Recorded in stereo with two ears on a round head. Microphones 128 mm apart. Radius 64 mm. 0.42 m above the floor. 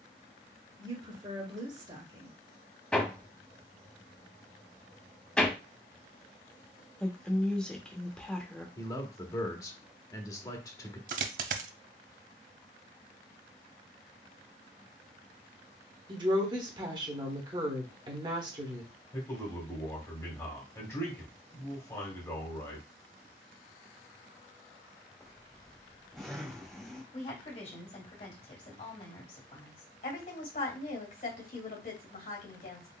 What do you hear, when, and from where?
0.8 s a woman speaking: 35° right (ahead or behind), 1.7 m
2.9 s hammering: 5° left (ahead or behind), 0.6 m
7.0 s a woman speaking: 5° left (ahead or behind), 0.7 m
8.8 s a man speaking: 25° left (ahead or behind), 0.9 m
11.1 s a dropped coin: 60° right (ahead or behind), 0.5 m
16.1 s a woman speaking: 30° right (ahead or behind), 0.9 m
19.1 s a man speaking: 20° left (ahead or behind), 1.4 m
25.2 s a zipper: 5° left (ahead or behind), 1.2 m
27.1 s a woman speaking: 45° left (ahead or behind), 2 m
30.0 s a woman speaking: 60° left (ahead or behind), 2.0 m